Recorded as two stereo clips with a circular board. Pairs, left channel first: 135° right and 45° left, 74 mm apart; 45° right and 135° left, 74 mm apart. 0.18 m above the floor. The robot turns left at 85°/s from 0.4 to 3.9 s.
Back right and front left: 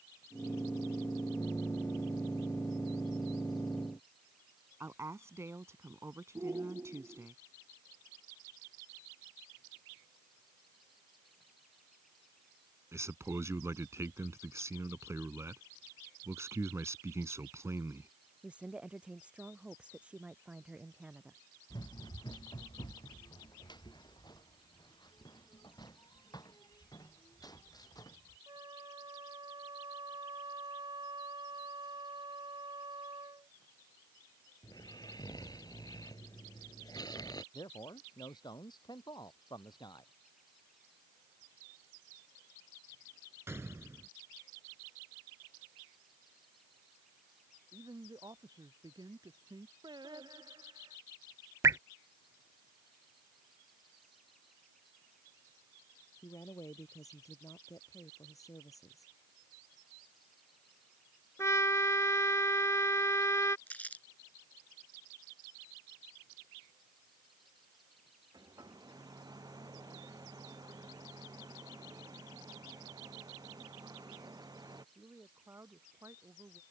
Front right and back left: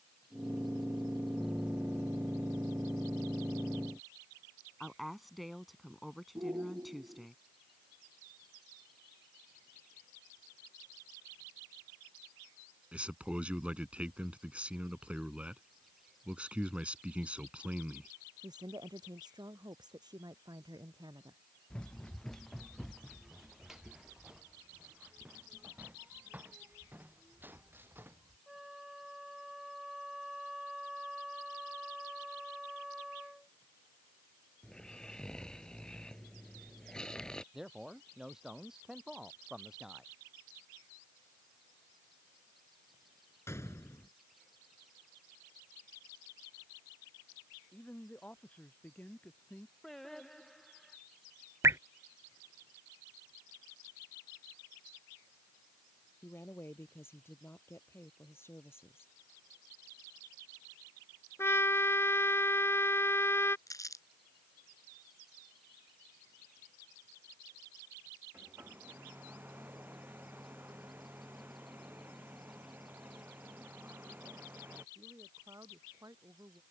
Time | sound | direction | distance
4.8 | a woman speaking | 45° left | ?
6.3 | a shout | 95° left | ?
12.9 | a man speaking | 70° left | ?
18.4 | a woman speaking | 120° left | ?
21.7 | running footsteps | 120° right | ?
28.5 | a flute | 50° left | ?
34.6 | snoring | 125° right | ?
37.5 | a man speaking | 140° right | ?
43.5 | a gunshot | 5° right | ?
47.7 | a man speaking | 25° left | ?
49.8 | singing | 40° left | ?
51.6 | dripping | 90° left | ?
56.2 | a woman speaking | 100° right | ?
61.4 | a trumpet | 95° right | ?
63.7 | crumpling | 70° right | ?
68.3 | a hair dryer | 70° left | ?
75.0 | a woman speaking | 95° left | ?